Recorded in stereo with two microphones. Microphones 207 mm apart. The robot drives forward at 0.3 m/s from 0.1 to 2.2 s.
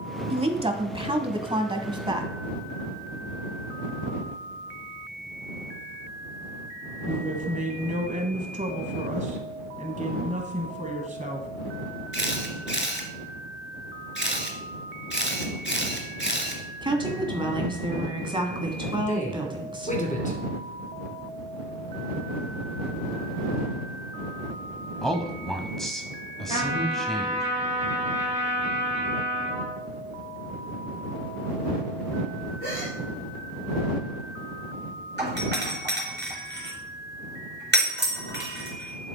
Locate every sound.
0.3 s a woman speaking: 25° right (ahead or behind), 1.1 m
7.1 s a woman speaking: 35° right (ahead or behind), 1.5 m
12.1 s a camera shutter: 60° left (ahead or behind), 1.5 m
16.8 s a woman speaking: 25° right (ahead or behind), 1.6 m
19.1 s a man speaking: 35° left (ahead or behind), 2.5 m
25.0 s a man speaking: centre (ahead or behind), 1.0 m
26.5 s a trumpet: 40° left (ahead or behind), 4.5 m
32.6 s a gasp: 60° left (ahead or behind), 5 m
35.2 s a doorbell: 55° right (ahead or behind), 4 m